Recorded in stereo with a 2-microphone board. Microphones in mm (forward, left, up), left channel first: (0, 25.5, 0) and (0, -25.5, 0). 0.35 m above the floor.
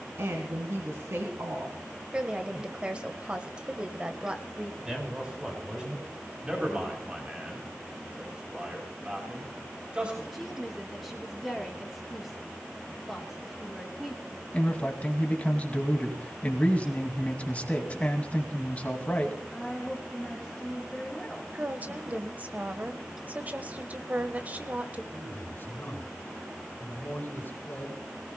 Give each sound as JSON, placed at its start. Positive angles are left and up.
{"t": 0.2, "sound": "a woman speaking", "side_deg": -65, "distance_m": 3.0}
{"t": 2.1, "sound": "a woman speaking", "side_deg": -20, "distance_m": 1.4}
{"t": 4.8, "sound": "a man speaking", "side_deg": -15, "distance_m": 5.5}
{"t": 6.4, "sound": "a man speaking", "side_deg": -20, "distance_m": 3.5}
{"t": 10.3, "sound": "a woman speaking", "side_deg": -5, "distance_m": 4.0}
{"t": 14.5, "sound": "a man speaking", "side_deg": 25, "distance_m": 2.5}
{"t": 19.5, "sound": "a woman speaking", "side_deg": 10, "distance_m": 3.5}
{"t": 21.5, "sound": "a woman speaking", "side_deg": -30, "distance_m": 1.4}
{"t": 25.1, "sound": "a man speaking", "side_deg": 45, "distance_m": 5.5}